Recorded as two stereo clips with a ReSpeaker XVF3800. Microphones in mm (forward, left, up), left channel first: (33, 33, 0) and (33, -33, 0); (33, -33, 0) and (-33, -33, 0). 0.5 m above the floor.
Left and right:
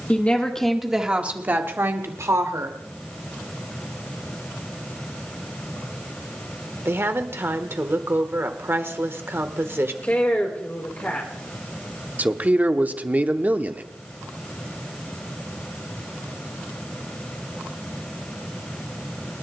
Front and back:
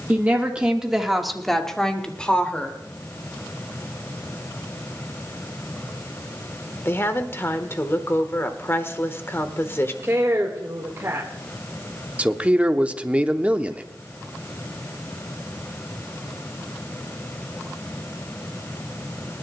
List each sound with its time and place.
0.1 s a woman speaking: 135° left, 1.3 m; by 2.8 s 70° right, 2 m
6.8 s a woman speaking: 45° right, 1.2 m
10.0 s a woman speaking: 145° left, 1.4 m
12.2 s a man speaking: 125° right, 0.7 m